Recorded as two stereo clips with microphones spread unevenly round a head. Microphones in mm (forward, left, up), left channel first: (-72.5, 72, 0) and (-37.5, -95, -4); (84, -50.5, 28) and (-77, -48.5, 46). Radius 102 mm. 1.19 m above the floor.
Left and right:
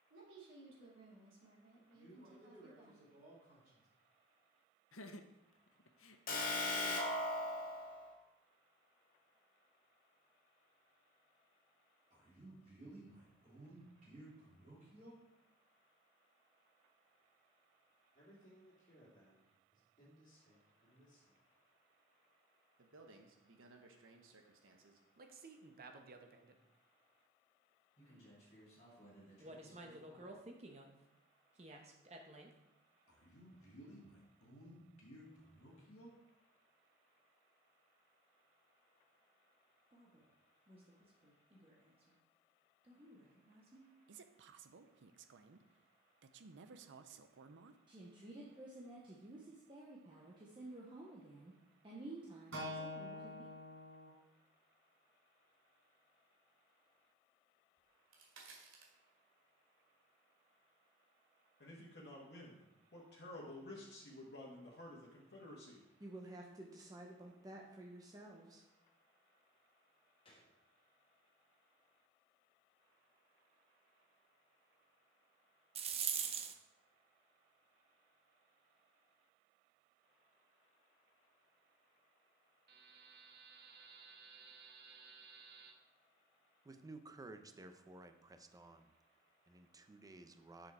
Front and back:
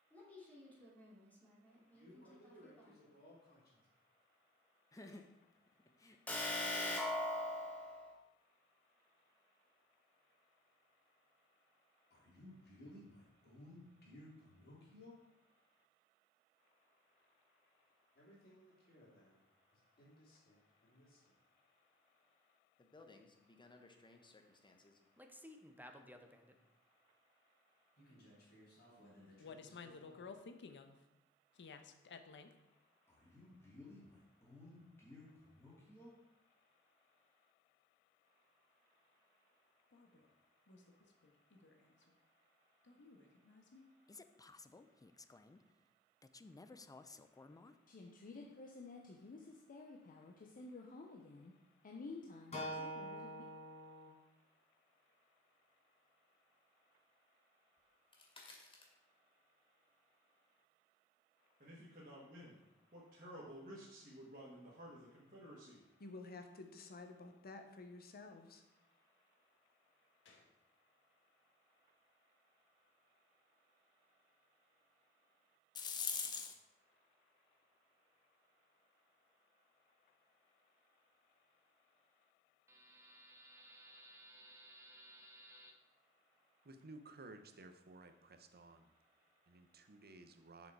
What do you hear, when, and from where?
0.1 s a woman speaking: 80° right, 3 m
1.9 s a man speaking: 25° right, 4.5 m
4.9 s laughter: 70° left, 0.7 m
6.3 s an alarm: 75° left, 1.3 m
12.1 s a man speaking: 20° right, 4 m
18.1 s a man speaking: 40° left, 3 m
22.8 s a man speaking: 60° right, 1.3 m
25.2 s a man speaking: 100° right, 1.1 m
28.0 s a man speaking: 40° left, 4 m
29.4 s a woman speaking: 15° right, 0.9 m
33.1 s a man speaking: 80° left, 2 m
39.9 s a woman speaking: 10° right, 1.5 m
44.1 s a man speaking: 65° right, 0.7 m
47.9 s a woman speaking: 15° right, 0.9 m
52.5 s a guitar: 55° right, 3 m
57.8 s a crack: 60° right, 1.9 m
61.6 s a man speaking: 130° left, 1.5 m
66.0 s a woman speaking: 5° right, 1.1 m
70.2 s a gunshot: 35° left, 1.1 m
75.8 s a rattle: 55° right, 0.5 m
82.7 s a buzzer: 105° right, 1.1 m
86.7 s a man speaking: 150° right, 0.8 m